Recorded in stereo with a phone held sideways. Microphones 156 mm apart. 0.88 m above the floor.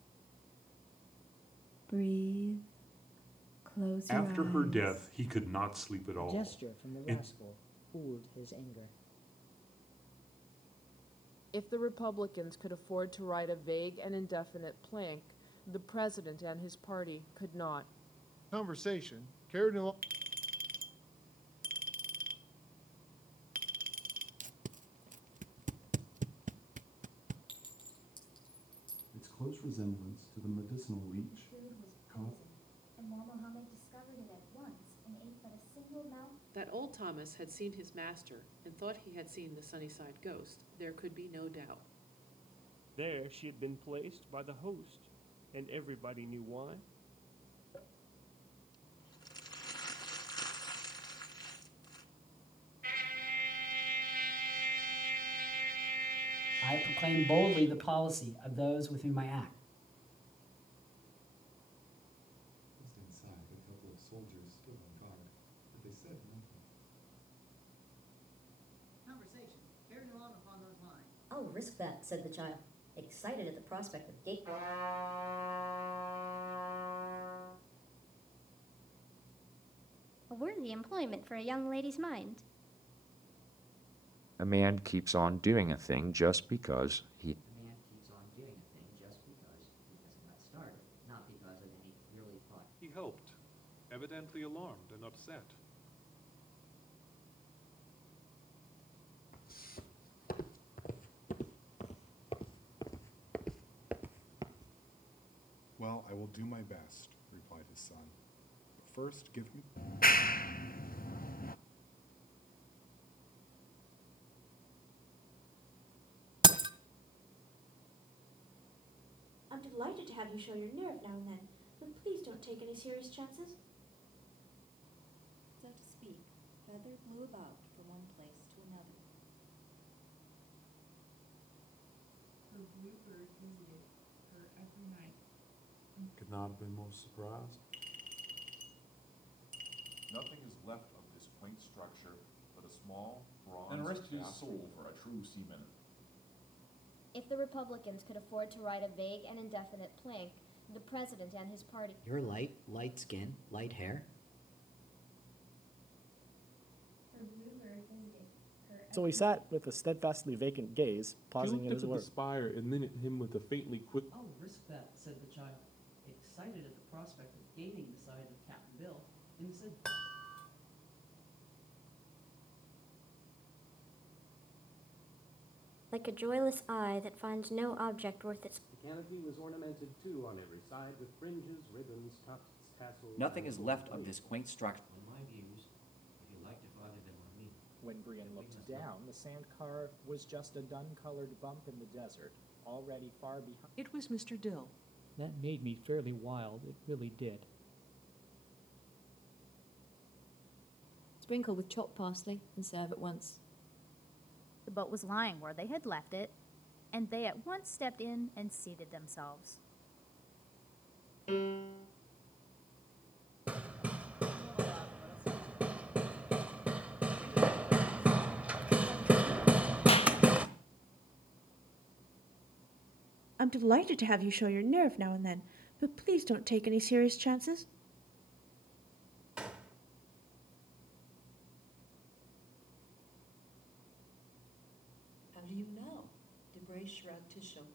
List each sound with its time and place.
1.9 s a woman speaking: 10° left (ahead or behind), 1.1 m
4.1 s a man speaking: centre (ahead or behind), 2.5 m
6.2 s a man speaking: 40° left (ahead or behind), 0.9 m
11.5 s a woman speaking: 25° left (ahead or behind), 0.7 m
18.5 s a man speaking: 5° left (ahead or behind), 0.8 m
20.0 s a clink: 65° right (ahead or behind), 0.8 m
24.4 s tape being pulled: 55° right (ahead or behind), 0.5 m
27.5 s a clink: 30° left (ahead or behind), 4.5 m
29.1 s a man speaking: 5° left (ahead or behind), 5.5 m
31.3 s a woman speaking: 20° left (ahead or behind), 4.5 m
36.5 s a woman speaking: 70° right (ahead or behind), 1.7 m
43.0 s a man speaking: 40° right (ahead or behind), 0.8 m
47.7 s crumpling: 25° left (ahead or behind), 1.7 m
52.8 s a trumpet: 65° right (ahead or behind), 5.5 m
56.6 s a man speaking: centre (ahead or behind), 4.5 m
62.8 s a man speaking: 60° right (ahead or behind), 6.5 m
69.1 s a man speaking: 15° right (ahead or behind), 7.5 m
71.3 s a woman speaking: 15° right (ahead or behind), 4 m
74.5 s a trumpet: 20° right (ahead or behind), 9 m
80.3 s a woman speaking: 5° left (ahead or behind), 1.5 m
84.4 s a man speaking: 20° right (ahead or behind), 0.6 m
87.4 s a man speaking: 25° right (ahead or behind), 8.5 m
92.8 s a man speaking: 10° left (ahead or behind), 1.5 m
99.3 s footsteps: 70° left (ahead or behind), 2.5 m; by 104.7 s 30° right (ahead or behind), 1.3 m
105.8 s a man speaking: 60° left (ahead or behind), 1.4 m
109.8 s a clap: 70° left (ahead or behind), 0.7 m
116.4 s breaking glass: 30° right (ahead or behind), 1.4 m
119.5 s a woman speaking: 35° right (ahead or behind), 4 m
125.6 s a woman speaking: 50° right (ahead or behind), 2.5 m
132.5 s a woman speaking: 65° right (ahead or behind), 9.5 m
136.2 s a man speaking: 15° left (ahead or behind), 2.5 m
137.7 s a clink: 60° right (ahead or behind), 3 m
140.1 s a man speaking: 30° left (ahead or behind), 5.5 m
143.7 s a man speaking: 30° left (ahead or behind), 5 m
147.1 s a woman speaking: 35° left (ahead or behind), 1.7 m
152.0 s a man speaking: 55° left (ahead or behind), 1.9 m
157.1 s a woman speaking: 65° right (ahead or behind), 7.5 m
158.9 s a man speaking: 15° right (ahead or behind), 0.6 m
161.4 s a man speaking: 25° left (ahead or behind), 0.9 m
164.1 s a woman speaking: 25° right (ahead or behind), 7 m
169.8 s a chime: 5° left (ahead or behind), 3 m
175.9 s a woman speaking: 10° right (ahead or behind), 1.5 m
178.7 s a man speaking: 30° left (ahead or behind), 2.0 m
183.2 s a man speaking: 50° left (ahead or behind), 1.7 m
184.9 s a man speaking: 50° right (ahead or behind), 9.5 m
187.8 s a man speaking: 25° right (ahead or behind), 1.0 m
193.8 s a woman speaking: 5° left (ahead or behind), 1.3 m
195.2 s a man speaking: 35° right (ahead or behind), 0.9 m
201.2 s a woman speaking: 35° left (ahead or behind), 1.0 m
204.7 s a woman speaking: 15° left (ahead or behind), 0.5 m
211.3 s a piano: 50° left (ahead or behind), 1.6 m
213.5 s hammering: 10° right (ahead or behind), 1.0 m
219.9 s a clap: 40° left (ahead or behind), 0.6 m
223.4 s a woman speaking: 70° right (ahead or behind), 0.8 m
229.4 s a gunshot: 5° right (ahead or behind), 1.5 m
235.3 s a woman speaking: 50° left (ahead or behind), 4 m